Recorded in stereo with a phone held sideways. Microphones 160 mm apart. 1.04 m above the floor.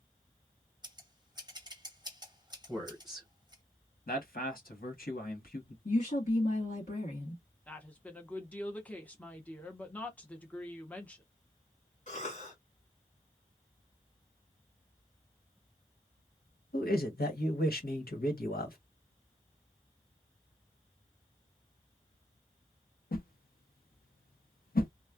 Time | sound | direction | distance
0.8 | scissors | 25° right (ahead or behind) | 1.0 m
2.7 | a man speaking | centre (ahead or behind) | 1.3 m
4.1 | a man speaking | 65° left (ahead or behind) | 1.5 m
5.8 | a woman speaking | 60° left (ahead or behind) | 1.7 m
7.7 | a woman speaking | 10° left (ahead or behind) | 0.9 m
12.1 | a cough | 50° left (ahead or behind) | 2 m
16.7 | a man speaking | 75° left (ahead or behind) | 1.2 m
23.1 | a whoosh | 65° left (ahead or behind) | 0.7 m